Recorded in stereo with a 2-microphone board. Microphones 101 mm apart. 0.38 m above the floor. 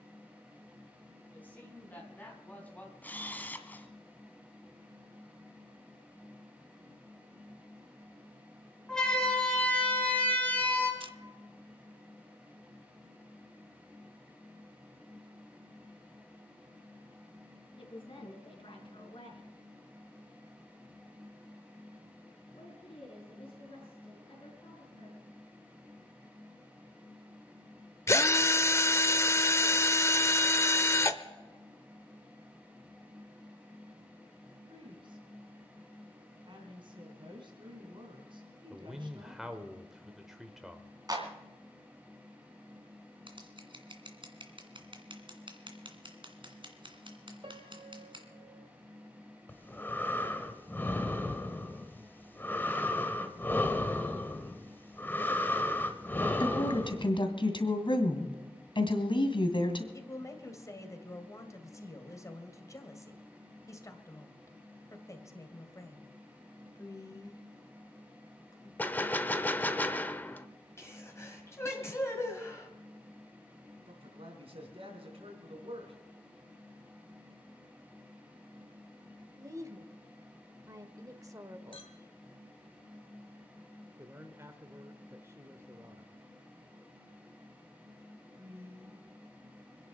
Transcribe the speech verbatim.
It seemed that that was what It was then that they dragged her away. Thirty years that Mister Weston ever thought of her. Having said those three words, the wind howled through the treetop. To conduct you to a room, and to leave you there to... It will make him say that your want of zeal is owing to jealousy. He stopped a moment. Her face made him afraid. Breathe. Doctor Gladby says Dad is a turd for the work. Leave me. I am inexorable. He learned afterward that she was Verona.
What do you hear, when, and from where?
1.3 s a man speaking: 15° left (ahead or behind), 5 m
3.0 s a camera shutter: 15° left (ahead or behind), 1.4 m
8.9 s a siren: 5° left (ahead or behind), 4 m; by 10.9 s 20° left (ahead or behind), 4.5 m
11.0 s a camera shutter: 55° right (ahead or behind), 0.6 m
17.8 s a woman speaking: 60° left (ahead or behind), 3.5 m
22.5 s a woman speaking: 55° left (ahead or behind), 5.5 m
28.1 s a drill: 30° left (ahead or behind), 0.7 m
34.7 s a woman speaking: 55° right (ahead or behind), 3.5 m
38.7 s a man speaking: 5° right (ahead or behind), 1.0 m
41.1 s a clap: 40° right (ahead or behind), 2.5 m
43.3 s scissors: 55° right (ahead or behind), 2 m
47.4 s a piano: 60° right (ahead or behind), 1.3 m
49.5 s breathing: 20° left (ahead or behind), 1.5 m
56.4 s a woman speaking: 55° left (ahead or behind), 2 m
59.9 s a woman speaking: 35° left (ahead or behind), 2.5 m
66.8 s a woman speaking: 35° left (ahead or behind), 1.8 m
68.8 s a gunshot: 20° left (ahead or behind), 0.9 m
70.8 s a sneeze: 30° left (ahead or behind), 1.9 m
73.9 s a man speaking: 70° right (ahead or behind), 4.5 m
79.4 s a woman speaking: 35° right (ahead or behind), 1.2 m
81.7 s a clink: 60° left (ahead or behind), 1.8 m
84.0 s a man speaking: 25° right (ahead or behind), 1.0 m
88.3 s a woman speaking: 25° right (ahead or behind), 2 m